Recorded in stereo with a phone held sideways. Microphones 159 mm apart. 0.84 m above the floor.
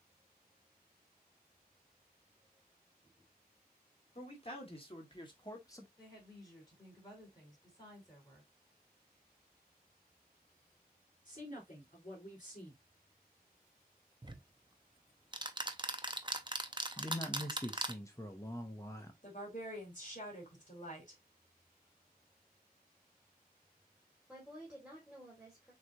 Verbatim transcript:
For we found his sword-pierced corpse. They had leisure to think of other things besides their work. Say nothing of what we've seen. I did not miss these things for a long while. The barbarians shouted with delight. My boy did not know of this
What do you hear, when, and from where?
4.2 s a man speaking: 40° left (ahead or behind), 2.5 m; by 5.9 s 15° left (ahead or behind), 1.1 m
6.0 s a woman speaking: 25° left (ahead or behind), 3.5 m
11.2 s a woman speaking: 50° left (ahead or behind), 3.5 m
14.2 s ticking: 30° right (ahead or behind), 0.5 m
17.0 s a man speaking: 20° left (ahead or behind), 0.7 m
19.2 s a woman speaking: 50° left (ahead or behind), 2.5 m
24.3 s a woman speaking: 5° right (ahead or behind), 2.0 m